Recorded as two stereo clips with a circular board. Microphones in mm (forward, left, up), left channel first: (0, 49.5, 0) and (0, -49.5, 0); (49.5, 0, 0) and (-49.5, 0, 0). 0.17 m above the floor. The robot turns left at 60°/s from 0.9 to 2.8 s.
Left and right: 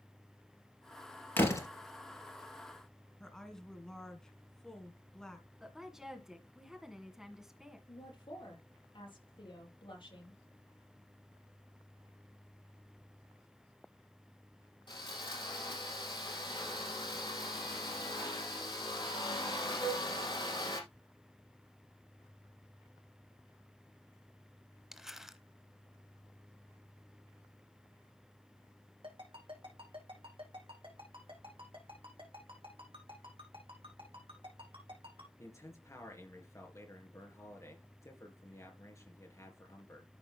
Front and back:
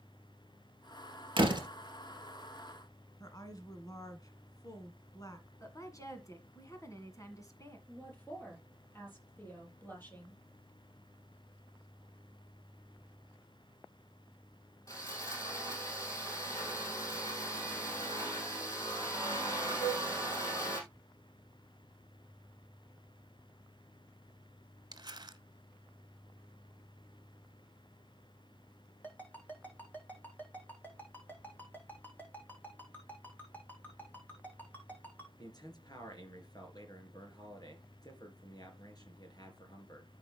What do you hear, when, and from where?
1.4 s a door slam: 160° left, 3 m; by 1.7 s 140° left, 3 m
3.2 s a woman speaking: 10° left, 1.6 m
5.6 s a woman speaking: 10° right, 1.9 m
7.9 s a woman speaking: 70° left, 5.5 m
14.9 s sawing: 55° left, 4 m
19.8 s a flute: 20° left, 4 m
24.9 s crumpling: 170° right, 1.4 m
29.0 s a ringtone: 70° right, 4 m
35.4 s a man speaking: 35° left, 3 m